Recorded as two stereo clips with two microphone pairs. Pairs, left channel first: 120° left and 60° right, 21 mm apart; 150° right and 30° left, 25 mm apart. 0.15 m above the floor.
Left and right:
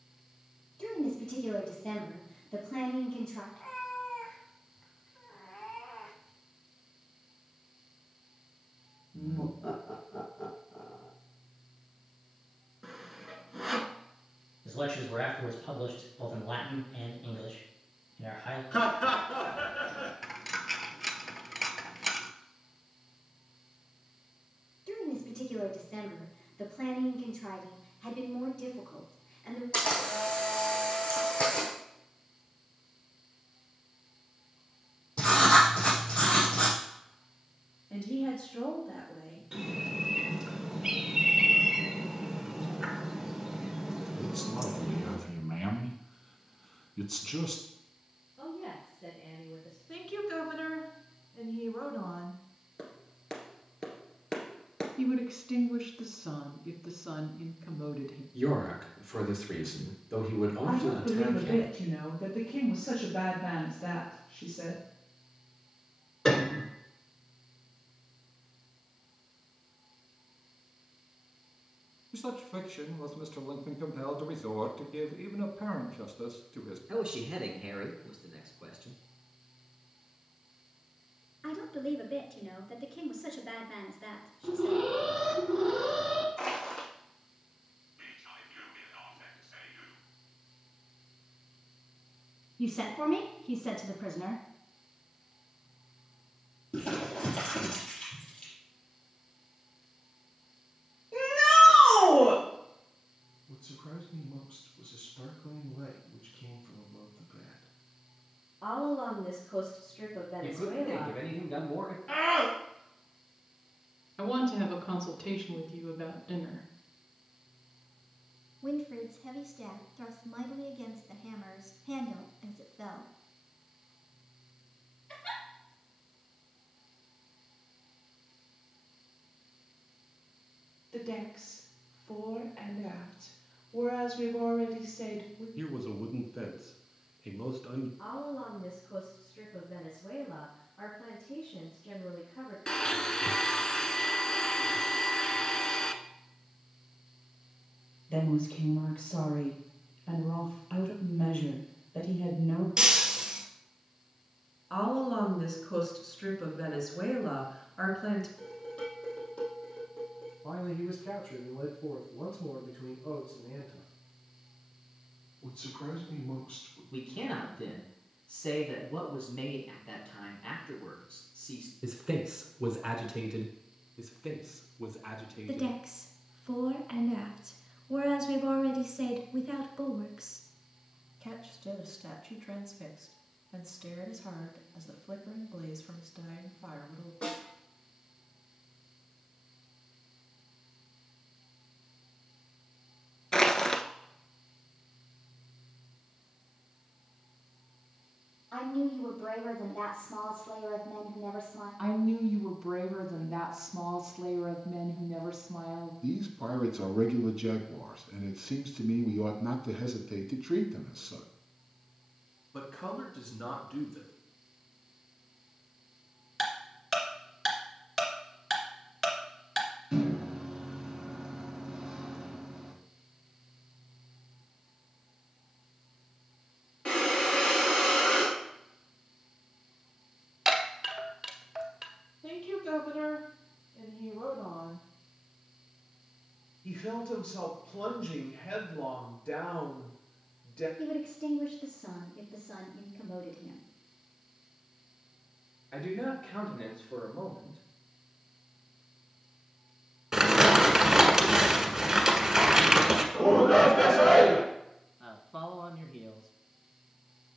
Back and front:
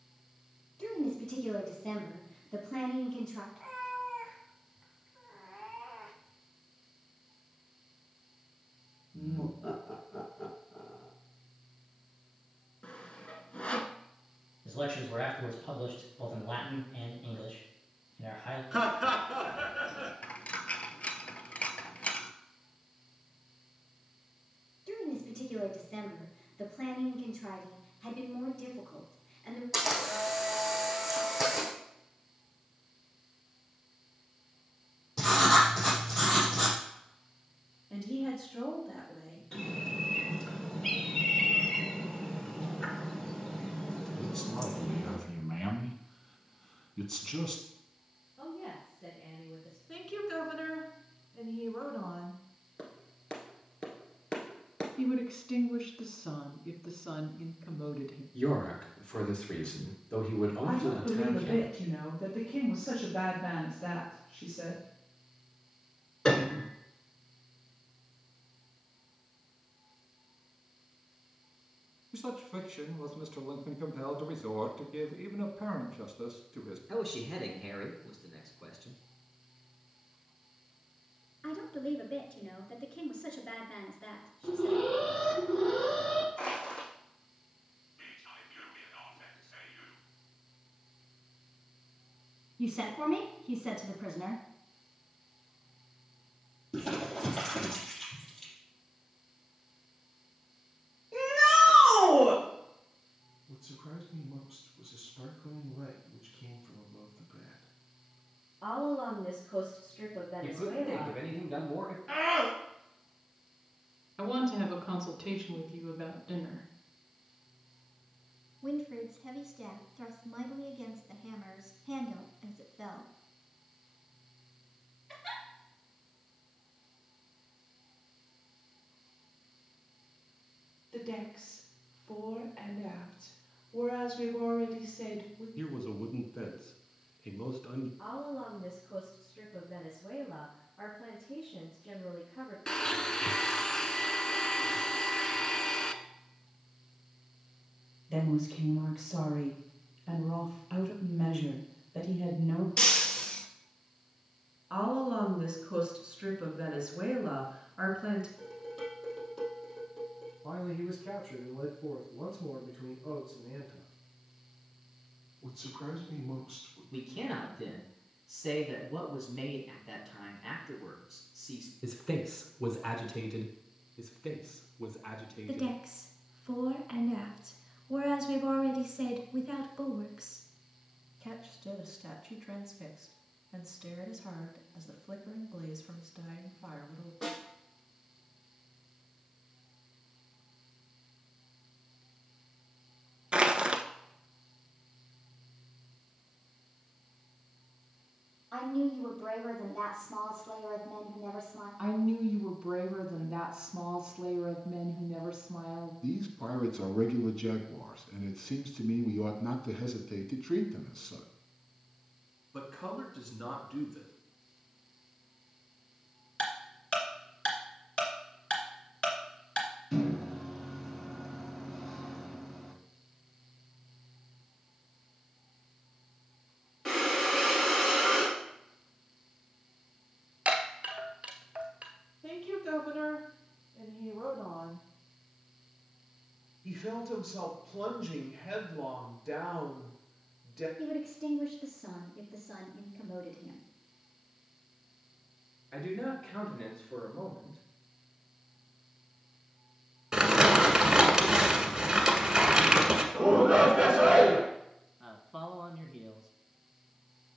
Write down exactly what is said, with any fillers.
During this particular December, the planning and contract... His lectures were afterwards published both in Latin and English, and are highly... During this particular December, the planning and contriving had been more difficult, and the... And he had strolled that way. It's lovely out here, ma'am. It's just... Oh, yes, said Annie with a... Thank you, Governor. And he rode on. He would extinguish the sun if the sun incommoded him. Yorick, for this reason, though he would often attack him... I don't believe a bit, you know, that the king was such a bad man as that, she said. Such fiction was Mister Lincoln compelled to resort to give even apparent justice to his... How is she heading, Harry? Was the next question. I don't believe a bit, you know, that the king was such a bad man as that, she said. Meantime, you get off and say you. You sent for me? He said to the prisoner. What surprised me most was a sparkling light which came from above the bed. All along this coast strip of Venezuela... You couldn't think of anything done more... Ow! I want to have a consultation with you about dinner. Winfried's heavy staff thrust mightily against the hammer's handle as it fell. The decks, fore and aft, were, as we've already said... Here was a wooden fence, a most un... All along this coast strip of Venezuela are plantations generally covered... Then was King Mark sorry, and wroth out of measure, that he had no... All along this coast strip of Venezuela are plant... Finally he was captured and led forth once more between Oates and Anton. What surprised me most... We cannot, then, say that what was made at that time afterwards ceased... His face was agitated. His face was agitated. The decks, fore and aft, were, as we've already said, without bulwarks. Ketch stood a statue transfixed, and stared as hard as the flickering blaze from his dying fire would open. I knew you were braver than that small slayer of men who never smiled. I knew you were braver than that small slayer of men who never smiled. These pirates are regular jaguars, and it seems to me we ought not to hesitate to treat them as such. But color does not do this. Thank you, Governor. And he rode on. He felt himself plunging headlong down. De- he would extinguish the sun if the sun incommoded him. I do not countenance for a moment. I'll follow on your heels.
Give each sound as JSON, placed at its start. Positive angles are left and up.
{"t": 0.8, "sound": "a woman speaking", "azimuth_deg": 150, "distance_m": 3.5}
{"t": 3.5, "sound": "a cat meowing", "azimuth_deg": 115, "distance_m": 3.0}
{"t": 9.1, "sound": "laughter", "azimuth_deg": 150, "distance_m": 2.5}
{"t": 12.8, "sound": "sawing", "azimuth_deg": -140, "distance_m": 0.6}
{"t": 14.7, "sound": "a man speaking", "azimuth_deg": 170, "distance_m": 3.5}
{"t": 18.7, "sound": "laughter", "azimuth_deg": 95, "distance_m": 1.5}
{"t": 20.2, "sound": "a dropped coin", "azimuth_deg": -150, "distance_m": 0.6}
{"t": 24.9, "sound": "a woman speaking", "azimuth_deg": 160, "distance_m": 3.0}
{"t": 29.7, "sound": "a camera shutter", "azimuth_deg": 120, "distance_m": 3.5}
{"t": 35.2, "sound": "writing", "azimuth_deg": 140, "distance_m": 4.5}
{"t": 37.9, "sound": "a woman speaking", "azimuth_deg": 145, "distance_m": 4.0}
{"t": 39.5, "sound": "a bird", "azimuth_deg": -95, "distance_m": 1.9}
{"t": 44.2, "sound": "a man speaking", "azimuth_deg": 180, "distance_m": 1.2}
{"t": 48.4, "sound": "a woman speaking", "azimuth_deg": 160, "distance_m": 2.5}
{"t": 49.9, "sound": "a woman speaking", "azimuth_deg": 145, "distance_m": 1.6}
{"t": 52.8, "sound": "a clap", "azimuth_deg": 170, "distance_m": 1.6}
{"t": 55.0, "sound": "a woman speaking", "azimuth_deg": -95, "distance_m": 1.2}
{"t": 58.3, "sound": "a man speaking", "azimuth_deg": -165, "distance_m": 2.0}
{"t": 60.7, "sound": "a woman speaking", "azimuth_deg": 145, "distance_m": 3.0}
{"t": 66.2, "sound": "a piano", "azimuth_deg": 170, "distance_m": 1.2}
{"t": 72.1, "sound": "a man speaking", "azimuth_deg": 20, "distance_m": 1.3}
{"t": 76.9, "sound": "a man speaking", "azimuth_deg": -60, "distance_m": 1.3}
{"t": 81.4, "sound": "a woman speaking", "azimuth_deg": -170, "distance_m": 2.0}
{"t": 84.4, "sound": "an alarm", "azimuth_deg": -105, "distance_m": 1.4}
{"t": 86.4, "sound": "crushing", "azimuth_deg": 170, "distance_m": 2.5}
{"t": 88.0, "sound": "whispering", "azimuth_deg": -100, "distance_m": 1.2}
{"t": 92.6, "sound": "a woman speaking", "azimuth_deg": 110, "distance_m": 1.2}
{"t": 96.7, "sound": "crumpling", "azimuth_deg": 145, "distance_m": 4.5}
{"t": 101.1, "sound": "a shout", "azimuth_deg": 125, "distance_m": 3.5}
{"t": 103.5, "sound": "a man speaking", "azimuth_deg": 120, "distance_m": 3.5}
{"t": 108.6, "sound": "a woman speaking", "azimuth_deg": 160, "distance_m": 2.5}
{"t": 110.4, "sound": "a man speaking", "azimuth_deg": 125, "distance_m": 3.5}
{"t": 112.1, "sound": "a scream", "azimuth_deg": 125, "distance_m": 2.5}
{"t": 114.2, "sound": "a woman speaking", "azimuth_deg": 100, "distance_m": 2.0}
{"t": 118.6, "sound": "a woman speaking", "azimuth_deg": 10, "distance_m": 1.2}
{"t": 125.1, "sound": "a giggle", "azimuth_deg": 130, "distance_m": 2.5}
{"t": 130.9, "sound": "a woman speaking", "azimuth_deg": 165, "distance_m": 3.0}
{"t": 135.6, "sound": "a man speaking", "azimuth_deg": -130, "distance_m": 1.3}
{"t": 138.0, "sound": "a woman speaking", "azimuth_deg": 125, "distance_m": 4.0}
{"t": 142.7, "sound": "a blender", "azimuth_deg": 155, "distance_m": 0.6}
{"t": 148.1, "sound": "a woman speaking", "azimuth_deg": 125, "distance_m": 3.0}
{"t": 152.8, "sound": "breaking glass", "azimuth_deg": -105, "distance_m": 0.9}
{"t": 154.7, "sound": "a woman speaking", "azimuth_deg": 50, "distance_m": 1.8}
{"t": 158.4, "sound": "dishes clattering", "azimuth_deg": 140, "distance_m": 3.0}
{"t": 160.4, "sound": "a man speaking", "azimuth_deg": 125, "distance_m": 4.0}
{"t": 165.4, "sound": "a man speaking", "azimuth_deg": 140, "distance_m": 4.5}
{"t": 166.9, "sound": "a man speaking", "azimuth_deg": 125, "distance_m": 4.0}
{"t": 171.8, "sound": "a man speaking", "azimuth_deg": -60, "distance_m": 1.3}
{"t": 174.0, "sound": "a man speaking", "azimuth_deg": -120, "distance_m": 1.4}
{"t": 175.5, "sound": "a woman speaking", "azimuth_deg": -20, "distance_m": 1.3}
{"t": 181.2, "sound": "a woman speaking", "azimuth_deg": 5, "distance_m": 1.2}
{"t": 187.2, "sound": "a snare drum", "azimuth_deg": 140, "distance_m": 4.0}
{"t": 193.3, "sound": "crushing", "azimuth_deg": 70, "distance_m": 0.6}
{"t": 198.5, "sound": "a woman speaking", "azimuth_deg": 155, "distance_m": 4.5}
{"t": 201.8, "sound": "a woman speaking", "azimuth_deg": 15, "distance_m": 1.3}
{"t": 206.0, "sound": "a man speaking", "azimuth_deg": -95, "distance_m": 1.1}
{"t": 212.5, "sound": "a man speaking", "azimuth_deg": 130, "distance_m": 2.0}
{"t": 216.4, "sound": "ticking", "azimuth_deg": -160, "distance_m": 2.0}
{"t": 219.9, "sound": "a microwave", "azimuth_deg": -65, "distance_m": 1.0}
{"t": 226.8, "sound": "breathing", "azimuth_deg": 145, "distance_m": 3.5}
{"t": 230.4, "sound": "a chime", "azimuth_deg": 15, "distance_m": 1.4}
{"t": 232.2, "sound": "a woman speaking", "azimuth_deg": 145, "distance_m": 4.0}
{"t": 236.6, "sound": "a woman speaking", "azimuth_deg": 125, "distance_m": 3.0}
{"t": 240.8, "sound": "a woman speaking", "azimuth_deg": 130, "distance_m": 2.5}
{"t": 245.7, "sound": "a man speaking", "azimuth_deg": 170, "distance_m": 3.0}
{"t": 250.1, "sound": "crumpling", "azimuth_deg": -5, "distance_m": 1.3}
{"t": 253.1, "sound": "a shout", "azimuth_deg": 60, "distance_m": 1.7}
{"t": 255.0, "sound": "a man speaking", "azimuth_deg": 100, "distance_m": 1.1}